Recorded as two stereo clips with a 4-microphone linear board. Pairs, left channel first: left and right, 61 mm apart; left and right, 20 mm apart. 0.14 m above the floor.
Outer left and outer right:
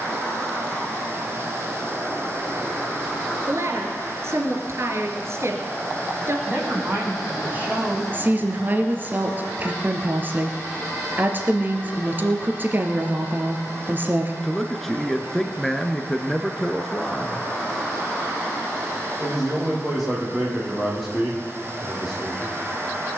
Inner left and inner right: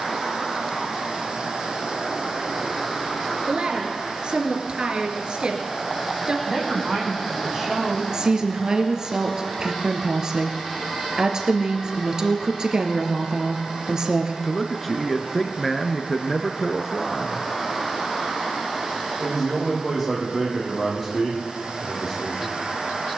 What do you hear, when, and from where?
3.5 s a woman speaking: 50° right (ahead or behind), 2.5 m
6.5 s a woman speaking: 25° right (ahead or behind), 6.5 m
8.1 s a woman speaking: 30° right (ahead or behind), 2 m
14.4 s a man speaking: 5° left (ahead or behind), 1.6 m
19.2 s a man speaking: centre (ahead or behind), 6.5 m